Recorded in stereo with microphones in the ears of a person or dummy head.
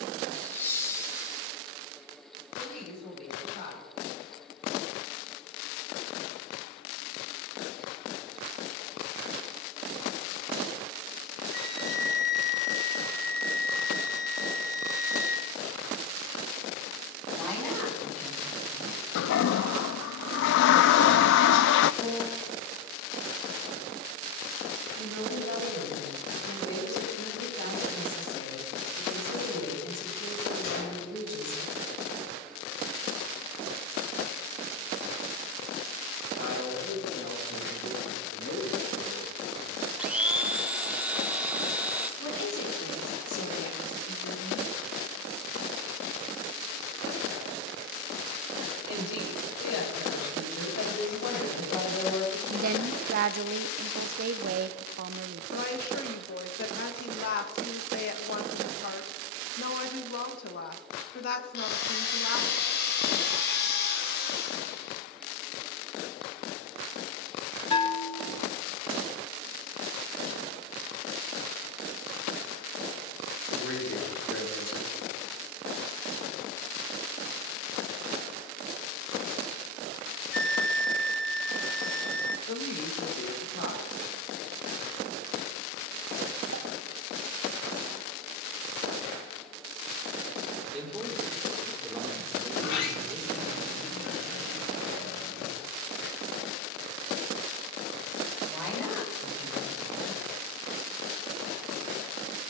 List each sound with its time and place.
0.3 s laughter: 10° left (ahead or behind), 1.0 m; by 1.5 s 20° left (ahead or behind), 1.9 m
2.5 s a woman speaking: 45° left (ahead or behind), 7 m
11.5 s a flute: 60° left (ahead or behind), 2.5 m
17.3 s a woman speaking: 10° left (ahead or behind), 10 m
19.1 s a toilet flushing: 80° left, 0.5 m
22.0 s a piano: 10° left (ahead or behind), 1.5 m
24.9 s a woman speaking: 75° left (ahead or behind), 8 m
30.6 s a gunshot: 70° left (ahead or behind), 3.5 m
36.3 s a man speaking: 70° left (ahead or behind), 6 m
40.0 s a blender: 5° right (ahead or behind), 1.0 m
42.2 s a woman speaking: 70° left (ahead or behind), 4 m
48.9 s a woman speaking: 80° left, 8 m
52.5 s a woman speaking: 55° right (ahead or behind), 0.8 m
55.5 s a woman speaking: 60° left (ahead or behind), 2 m
61.5 s a drill: 65° left (ahead or behind), 3.5 m
67.7 s a bell: 20° left (ahead or behind), 0.6 m
73.5 s a man speaking: 75° left (ahead or behind), 4 m
80.3 s a flute: 5° left (ahead or behind), 0.9 m
82.5 s a woman speaking: 65° left (ahead or behind), 1.9 m
86.5 s a pop: 80° right, 1.4 m
90.7 s a man speaking: centre (ahead or behind), 4 m
92.5 s a sliding door: 70° left (ahead or behind), 3 m
98.5 s a woman speaking: 10° left (ahead or behind), 9.5 m